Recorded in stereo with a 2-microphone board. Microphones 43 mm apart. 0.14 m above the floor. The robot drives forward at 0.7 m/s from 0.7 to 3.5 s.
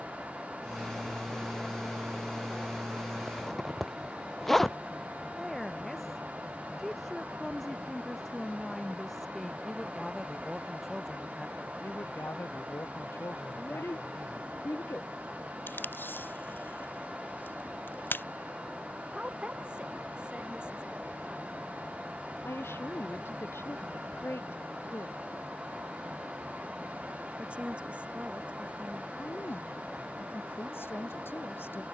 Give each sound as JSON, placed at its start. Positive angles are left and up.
{"t": 3.3, "sound": "a zipper", "side_deg": 10}
{"t": 5.4, "sound": "a woman speaking", "side_deg": 5}
{"t": 9.6, "sound": "a man speaking", "side_deg": -5}
{"t": 11.8, "sound": "a man speaking", "side_deg": 70}
{"t": 13.5, "sound": "a child speaking", "side_deg": 70}
{"t": 15.7, "sound": "tape being pulled", "side_deg": 55}
{"t": 19.1, "sound": "a woman speaking", "side_deg": -20}
{"t": 22.4, "sound": "a woman speaking", "side_deg": 80}
{"t": 27.4, "sound": "a woman speaking", "side_deg": -25}
{"t": 29.2, "sound": "a woman speaking", "side_deg": 65}